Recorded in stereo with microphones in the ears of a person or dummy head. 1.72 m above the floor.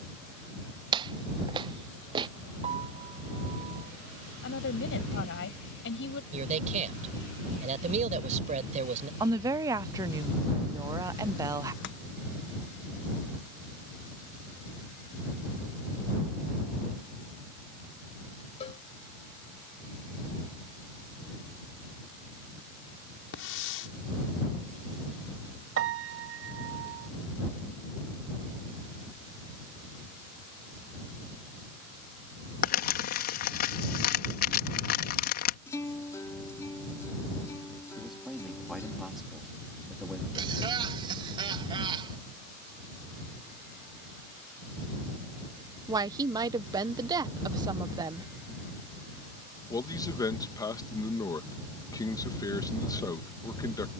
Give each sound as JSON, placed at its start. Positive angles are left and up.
{"t": 0.9, "sound": "footsteps", "side_deg": -25}
{"t": 2.6, "sound": "a piano", "side_deg": -30}
{"t": 4.4, "sound": "a woman speaking", "side_deg": 65}
{"t": 6.3, "sound": "a man speaking", "side_deg": -40}
{"t": 9.2, "sound": "a woman speaking", "side_deg": -20}
{"t": 11.8, "sound": "chopping", "side_deg": 65}
{"t": 18.6, "sound": "a cowbell", "side_deg": 35}
{"t": 23.3, "sound": "a hiss", "side_deg": 70}
{"t": 25.8, "sound": "a piano", "side_deg": -75}
{"t": 32.6, "sound": "crumpling", "side_deg": 55}
{"t": 35.7, "sound": "a guitar", "side_deg": 20}
{"t": 38.0, "sound": "a man speaking", "side_deg": 0}
{"t": 40.4, "sound": "laughter", "side_deg": -25}
{"t": 45.9, "sound": "a woman speaking", "side_deg": -20}
{"t": 49.7, "sound": "a man speaking", "side_deg": 25}